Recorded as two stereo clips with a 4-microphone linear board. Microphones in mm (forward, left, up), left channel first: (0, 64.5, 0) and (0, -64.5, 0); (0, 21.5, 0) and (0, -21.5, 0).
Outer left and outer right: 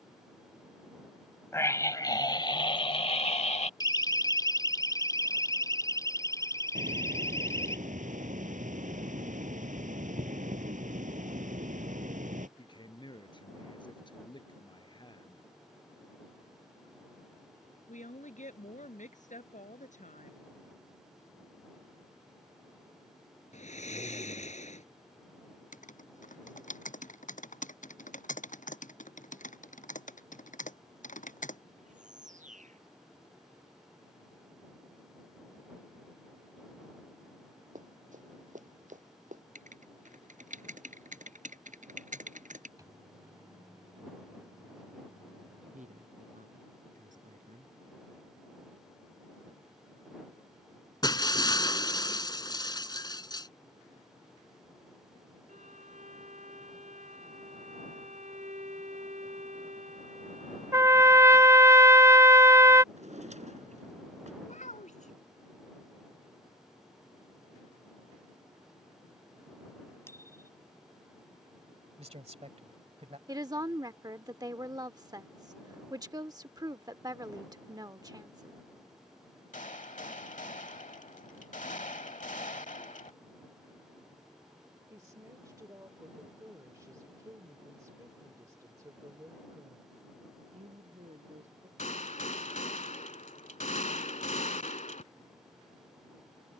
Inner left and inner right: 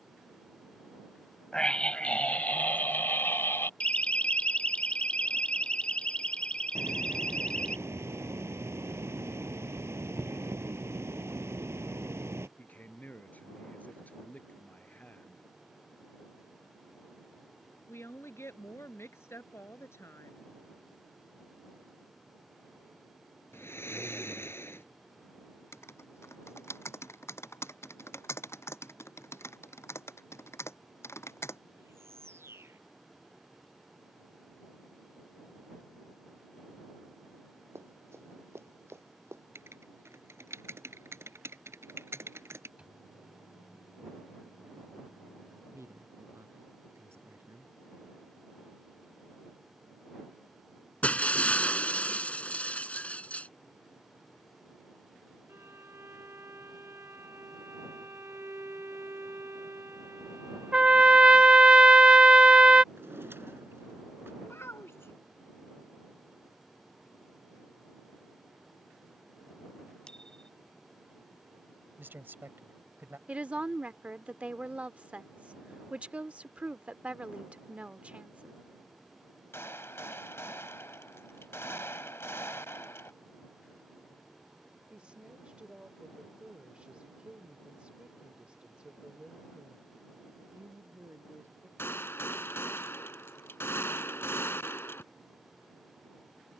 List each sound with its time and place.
1.5 s a scream: 20° left (ahead or behind); by 3.7 s 65° left (ahead or behind)
3.8 s a siren: 30° left (ahead or behind); by 7.8 s 25° left (ahead or behind)
6.8 s a hiss: 80° right
12.6 s a man speaking: 40° left (ahead or behind)
17.9 s a woman speaking: 75° left (ahead or behind)
23.5 s snoring: 70° left (ahead or behind)
25.7 s writing: 85° left
31.8 s a bird: 75° right (ahead or behind)
37.8 s running footsteps: 80° right
39.5 s writing: 80° right
42.8 s a microwave: 25° right (ahead or behind)
45.7 s a man speaking: 80° right
51.0 s breaking glass: 35° left (ahead or behind)
55.5 s a violin: 70° right (ahead or behind)
60.7 s a trumpet: 25° right (ahead or behind)
62.9 s a drawer: 65° right (ahead or behind)
64.4 s a child speaking: 70° left (ahead or behind)
70.1 s a bicycle bell: 20° left (ahead or behind)
72.0 s a man speaking: 55° right (ahead or behind)
73.3 s a woman speaking: 30° right (ahead or behind)
79.5 s a gunshot: 80° left
84.9 s a woman speaking: 25° right (ahead or behind)
90.4 s a woman speaking: 60° right (ahead or behind)
91.8 s a gunshot: 65° left (ahead or behind)